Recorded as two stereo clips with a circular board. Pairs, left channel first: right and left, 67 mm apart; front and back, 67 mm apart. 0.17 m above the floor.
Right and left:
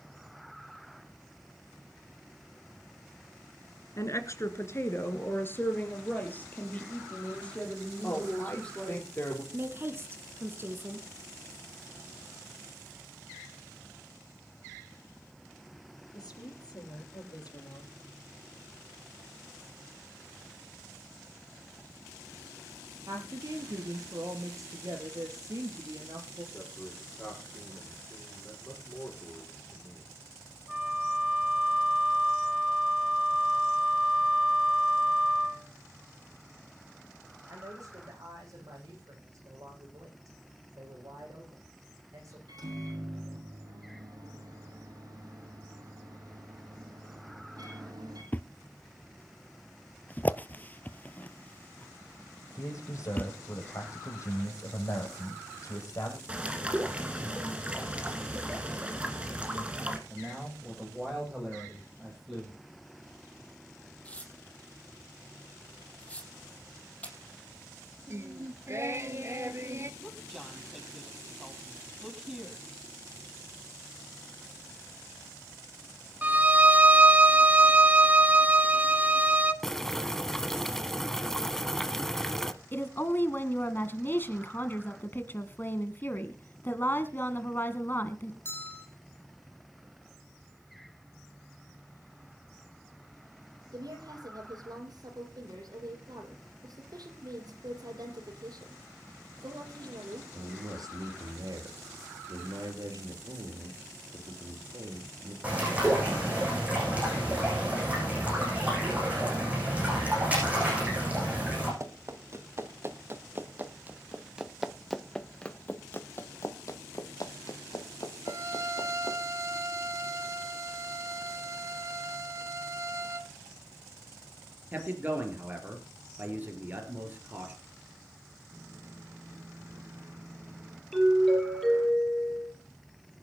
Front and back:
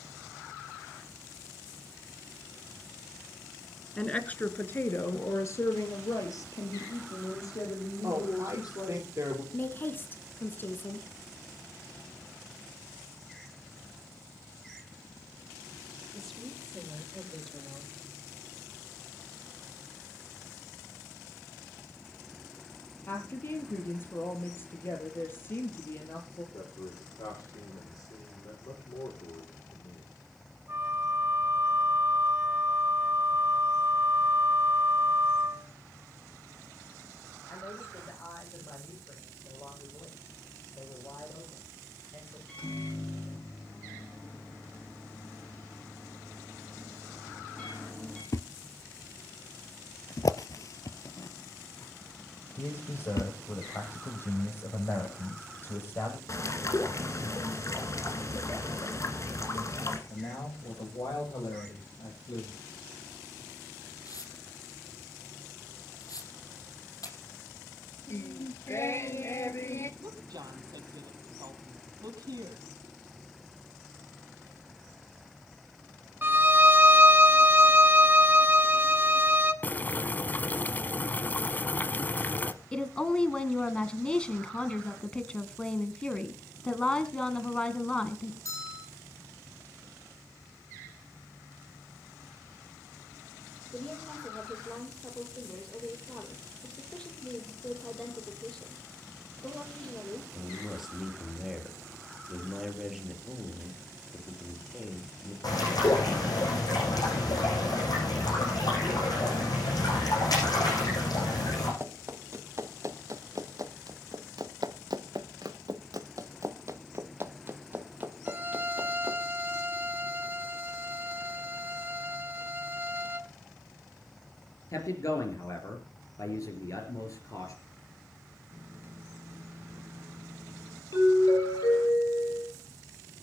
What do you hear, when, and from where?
4.0 s a woman speaking: 70° right, 1.9 m; by 9.0 s 15° right, 6 m
8.0 s a man speaking: 140° right, 4 m
9.5 s a woman speaking: 45° left, 1.8 m
16.1 s a woman speaking: 85° right, 6 m
23.1 s a woman speaking: 55° left, 4 m
26.5 s a man speaking: 20° right, 6.5 m
30.7 s a flute: 160° left, 1.3 m
37.5 s a man speaking: 55° left, 8.5 m
42.5 s a microwave: 75° left, 4.5 m
48.3 s a thud: 30° right, 0.6 m
52.5 s a man speaking: 55° right, 7 m
56.3 s a bird: 20° left, 2 m
60.1 s a man speaking: 5° left, 8.5 m
64.0 s tearing paper: 25° right, 3.5 m
68.1 s singing: 45° left, 1.0 m
70.0 s a woman speaking: 175° left, 4.5 m
76.2 s a violin: 140° left, 1.3 m
79.6 s boiling: 15° right, 1.0 m
82.7 s a woman speaking: 65° right, 1.5 m
88.5 s a bell: 35° right, 6 m
93.7 s a woman speaking: 75° left, 6 m
100.3 s a man speaking: 95° left, 4.5 m
105.4 s a bird: 20° left, 9 m
111.8 s running footsteps: 130° left, 2.5 m; by 119.2 s 105° right, 3 m
118.2 s a violin: 125° left, 0.7 m
124.7 s a man speaking: 30° left, 3.5 m
128.5 s a microwave: 130° left, 2.5 m
130.9 s a doorbell: 10° right, 7 m